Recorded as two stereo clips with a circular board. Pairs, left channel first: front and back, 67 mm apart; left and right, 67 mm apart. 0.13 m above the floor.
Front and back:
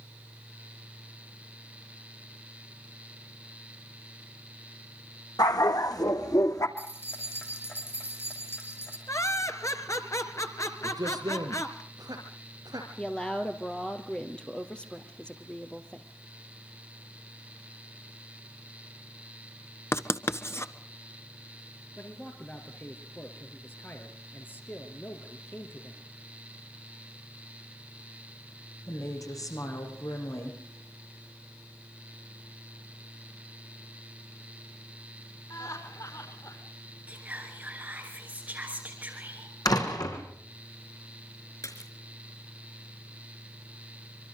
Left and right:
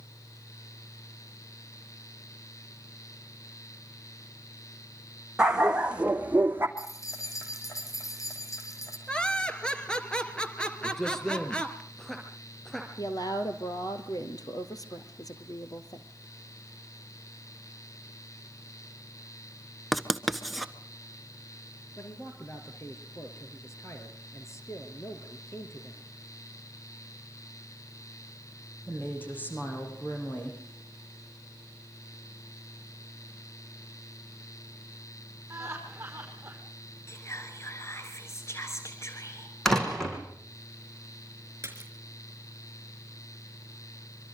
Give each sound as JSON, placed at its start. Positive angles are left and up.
{"t": 5.4, "sound": "a dog barking", "azimuth_deg": -5, "distance_m": 3.5}
{"t": 6.8, "sound": "keys jangling", "azimuth_deg": 55, "distance_m": 5.0}
{"t": 9.1, "sound": "laughter", "azimuth_deg": 20, "distance_m": 2.5}
{"t": 10.8, "sound": "a man speaking", "azimuth_deg": 175, "distance_m": 5.0}
{"t": 13.0, "sound": "a woman speaking", "azimuth_deg": 75, "distance_m": 2.5}
{"t": 19.9, "sound": "writing", "azimuth_deg": 0, "distance_m": 1.2}
{"t": 22.0, "sound": "a man speaking", "azimuth_deg": 55, "distance_m": 3.0}
{"t": 28.9, "sound": "a woman speaking", "azimuth_deg": 30, "distance_m": 7.5}
{"t": 35.5, "sound": "laughter", "azimuth_deg": -20, "distance_m": 5.0}
{"t": 37.1, "sound": "whispering", "azimuth_deg": 120, "distance_m": 2.5}
{"t": 39.6, "sound": "a door slam", "azimuth_deg": 5, "distance_m": 5.0}
{"t": 41.6, "sound": "a splash", "azimuth_deg": -40, "distance_m": 4.0}